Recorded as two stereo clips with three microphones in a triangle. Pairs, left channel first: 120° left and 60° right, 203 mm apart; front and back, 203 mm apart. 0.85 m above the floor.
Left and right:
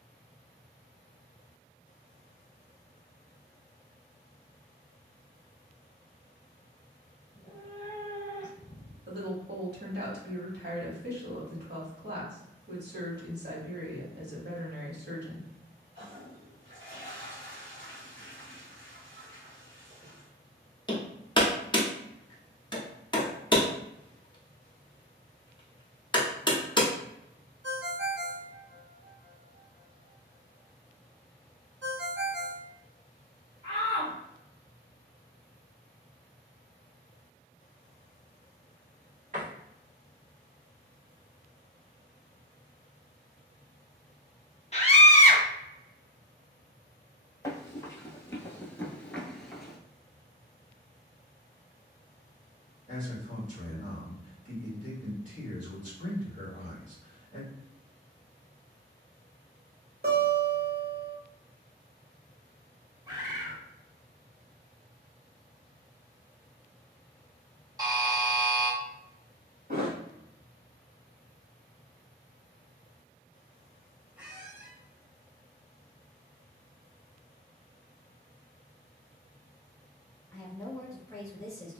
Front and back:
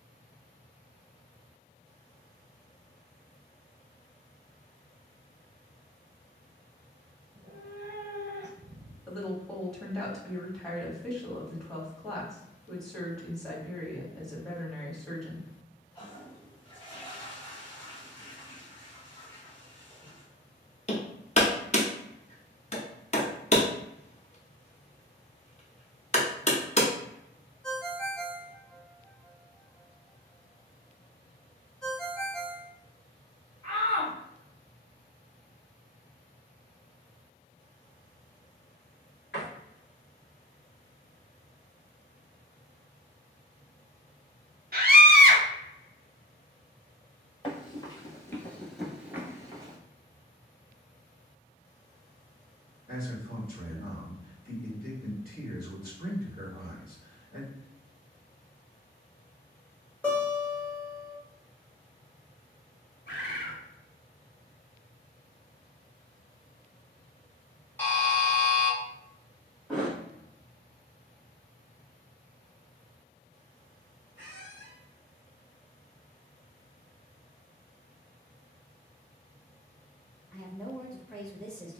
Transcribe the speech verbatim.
The little Pole turned out to be a retired official of the twelfth class who had served in Siberia as a veterinary surgeon. As her thoughts ran on, the indignant tears would spring to her eyes, and I have no words of praise for this system.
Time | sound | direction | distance
7.3 | a cat meowing | 175° right | 1.0 m
9.1 | a woman speaking | 85° right | 1.4 m
15.9 | a toilet flushing | 65° right | 1.1 m
20.9 | hammering | 55° left | 0.7 m
27.6 | a ringtone | 85° right | 0.6 m
33.6 | a shout | 55° right | 1.0 m
39.3 | a door slam | 15° right | 1.2 m
44.7 | a scream | 165° left | 0.8 m
47.4 | running footsteps | 55° left | 1.2 m
52.9 | a man speaking | 25° right | 1.6 m
60.0 | a guitar | 80° right | 1.5 m
63.1 | a bird | 5° left | 1.2 m
67.8 | a buzzer | 55° right | 0.9 m
69.7 | a thud | 85° right | 1.4 m
74.2 | a squeak | 20° left | 0.9 m
80.3 | a woman speaking | 80° left | 0.9 m